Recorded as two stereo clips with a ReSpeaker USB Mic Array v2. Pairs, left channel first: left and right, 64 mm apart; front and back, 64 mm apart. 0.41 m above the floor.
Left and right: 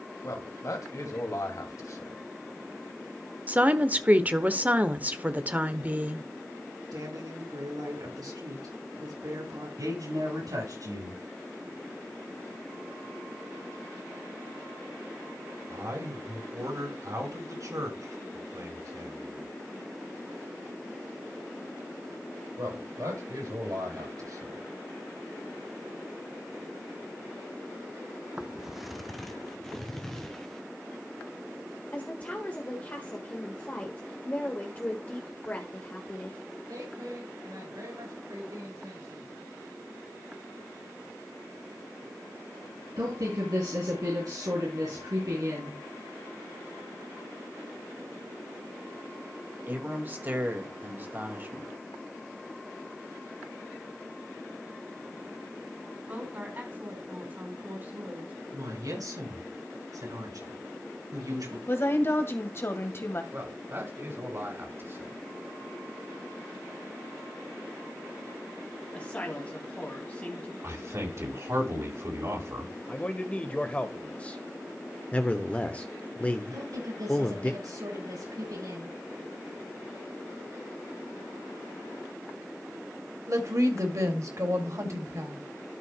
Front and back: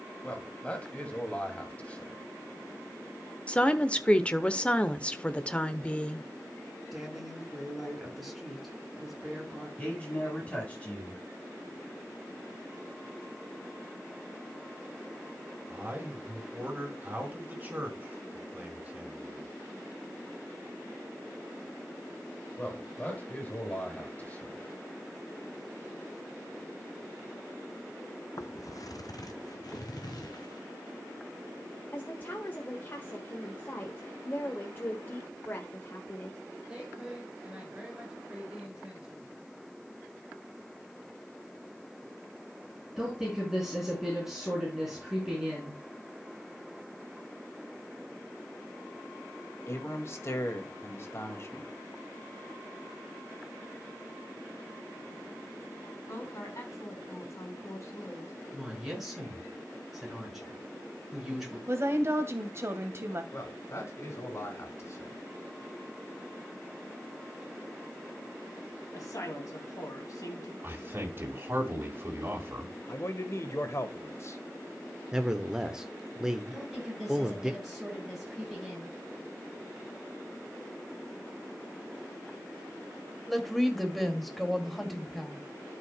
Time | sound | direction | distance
0.2 | a man speaking | 65° left | 2.5 m
3.5 | a woman speaking | 55° right | 0.9 m
6.9 | a woman speaking | 95° right | 4.5 m
9.8 | a man speaking | 70° right | 8 m
15.7 | a man speaking | 115° right | 4.5 m
22.6 | a man speaking | 70° right | 6.5 m
28.4 | footsteps | 15° right | 0.6 m
31.9 | a woman speaking | 40° left | 1.5 m
36.7 | a woman speaking | 105° right | 6 m
43.0 | a woman speaking | 100° right | 4 m
49.7 | a man speaking | 35° right | 2.0 m
56.1 | a woman speaking | 35° right | 3.5 m
58.5 | a woman speaking | 95° right | 5.5 m
61.7 | a woman speaking | 135° left | 1.7 m
63.3 | a man speaking | 40° right | 3.5 m
68.9 | a man speaking | 20° left | 2.5 m
70.6 | a man speaking | 125° right | 3.5 m
72.9 | a man speaking | 25° left | 1.4 m
75.1 | a man speaking | 115° left | 0.8 m
76.5 | a woman speaking | 90° right | 7.5 m
83.3 | a woman speaking | 90° right | 2 m